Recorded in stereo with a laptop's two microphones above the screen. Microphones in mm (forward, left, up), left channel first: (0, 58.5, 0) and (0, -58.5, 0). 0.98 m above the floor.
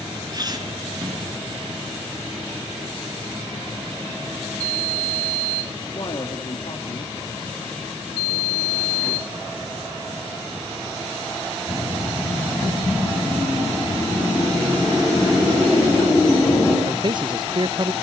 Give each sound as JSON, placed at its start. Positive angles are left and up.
{"t": 0.3, "sound": "a squeak", "side_deg": -35, "distance_m": 3.0}
{"t": 5.8, "sound": "a man speaking", "side_deg": 50, "distance_m": 2.0}
{"t": 11.7, "sound": "a whoosh", "side_deg": 0, "distance_m": 7.0}
{"t": 16.9, "sound": "a man speaking", "side_deg": -40, "distance_m": 0.6}